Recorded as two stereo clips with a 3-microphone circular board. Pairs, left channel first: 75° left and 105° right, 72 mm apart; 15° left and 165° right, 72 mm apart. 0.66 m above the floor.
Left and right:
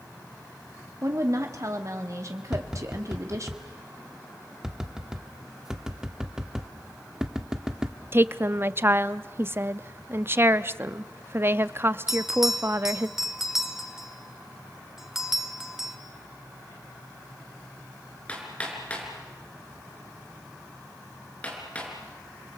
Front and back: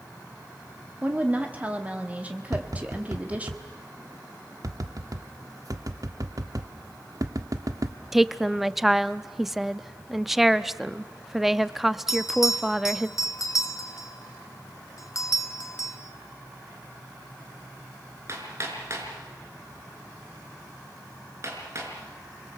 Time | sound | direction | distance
1.0 | a woman speaking | 105° right | 1.5 m
2.5 | tapping | 175° left | 1.2 m
8.1 | a woman speaking | 80° right | 0.6 m
12.1 | a bell | 20° right | 1.7 m
18.3 | hammering | 145° left | 4.5 m